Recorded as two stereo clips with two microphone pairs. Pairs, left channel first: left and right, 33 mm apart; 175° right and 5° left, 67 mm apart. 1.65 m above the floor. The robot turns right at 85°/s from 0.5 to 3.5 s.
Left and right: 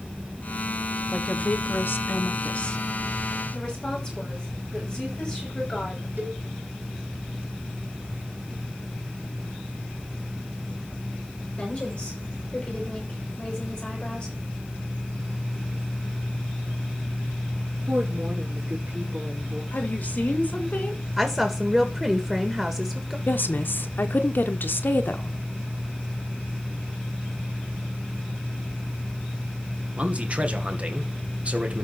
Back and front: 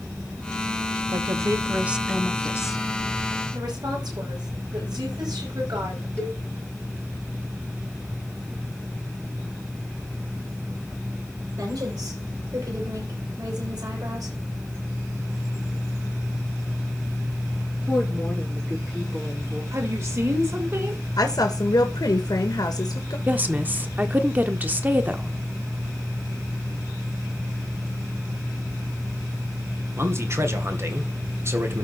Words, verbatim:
like a vaporous amethyst. The response was that Xuthus should regard it Vengeance, repeated Nick, raising his eyebrows. Good morning, the good people and have you seen something? I saw some real pretty frame houses. Yes, miss. I couldn't get him to stay, though. Clumsy treasure hunting, Sir Richmond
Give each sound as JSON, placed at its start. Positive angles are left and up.
{"t": 1.1, "sound": "a woman speaking", "azimuth_deg": 10, "distance_m": 1.3}
{"t": 3.5, "sound": "a woman speaking", "azimuth_deg": 20, "distance_m": 8.0}
{"t": 6.2, "sound": "a cowbell", "azimuth_deg": -105, "distance_m": 6.0}
{"t": 11.6, "sound": "a woman speaking", "azimuth_deg": 25, "distance_m": 7.5}
{"t": 17.9, "sound": "a woman speaking", "azimuth_deg": -85, "distance_m": 3.5}
{"t": 19.7, "sound": "a woman speaking", "azimuth_deg": 50, "distance_m": 2.5}
{"t": 21.2, "sound": "a woman speaking", "azimuth_deg": -165, "distance_m": 1.5}
{"t": 23.3, "sound": "a woman speaking", "azimuth_deg": 70, "distance_m": 1.2}
{"t": 30.0, "sound": "a man speaking", "azimuth_deg": -45, "distance_m": 1.8}